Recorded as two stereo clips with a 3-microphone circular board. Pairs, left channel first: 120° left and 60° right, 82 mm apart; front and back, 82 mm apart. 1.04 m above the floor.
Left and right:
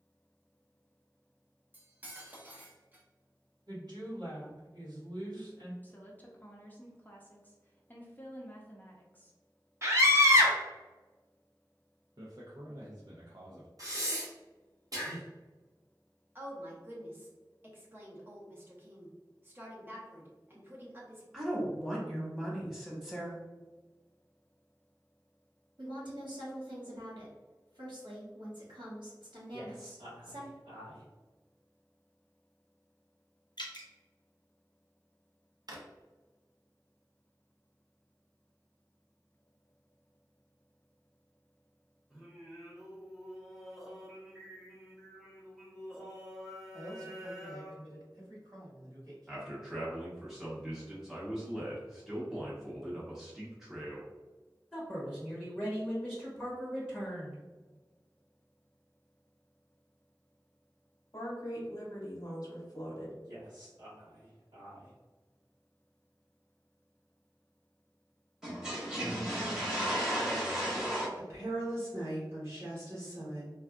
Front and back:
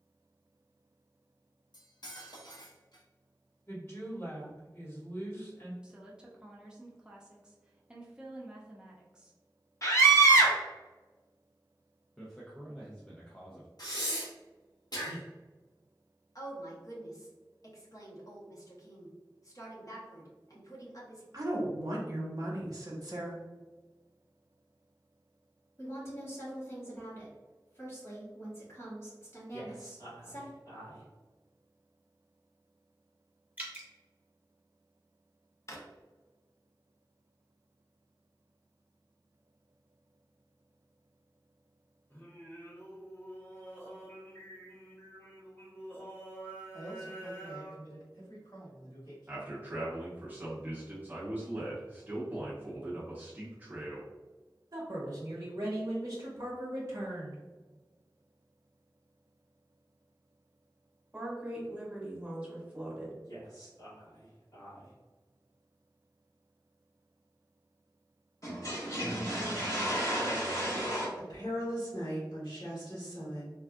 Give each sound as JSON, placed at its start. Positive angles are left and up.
{"t": 1.7, "sound": "cutlery clinking", "azimuth_deg": 5, "distance_m": 0.7}
{"t": 3.7, "sound": "a woman speaking", "azimuth_deg": -50, "distance_m": 1.8}
{"t": 5.8, "sound": "a woman speaking", "azimuth_deg": 115, "distance_m": 0.6}
{"t": 9.8, "sound": "a scream", "azimuth_deg": -25, "distance_m": 1.0}
{"t": 12.2, "sound": "a man speaking", "azimuth_deg": -80, "distance_m": 0.6}
{"t": 13.8, "sound": "breathing", "azimuth_deg": -25, "distance_m": 1.1}
{"t": 16.4, "sound": "a woman speaking", "azimuth_deg": -10, "distance_m": 0.9}
{"t": 21.3, "sound": "a woman speaking", "azimuth_deg": -145, "distance_m": 1.1}
{"t": 25.8, "sound": "a woman speaking", "azimuth_deg": -55, "distance_m": 1.7}
{"t": 29.5, "sound": "a man speaking", "azimuth_deg": -45, "distance_m": 1.9}
{"t": 33.6, "sound": "dripping", "azimuth_deg": 110, "distance_m": 0.9}
{"t": 35.7, "sound": "a drawer", "azimuth_deg": -45, "distance_m": 0.5}
{"t": 42.1, "sound": "singing", "azimuth_deg": 25, "distance_m": 0.8}
{"t": 46.7, "sound": "a man speaking", "azimuth_deg": -25, "distance_m": 1.9}
{"t": 49.3, "sound": "a man speaking", "azimuth_deg": -140, "distance_m": 0.7}
{"t": 54.7, "sound": "a man speaking", "azimuth_deg": -145, "distance_m": 0.8}
{"t": 61.1, "sound": "a woman speaking", "azimuth_deg": 110, "distance_m": 1.0}
{"t": 63.2, "sound": "a man speaking", "azimuth_deg": -50, "distance_m": 1.9}
{"t": 68.4, "sound": "a toilet flushing", "azimuth_deg": 20, "distance_m": 1.0}
{"t": 71.2, "sound": "a woman speaking", "azimuth_deg": -5, "distance_m": 1.8}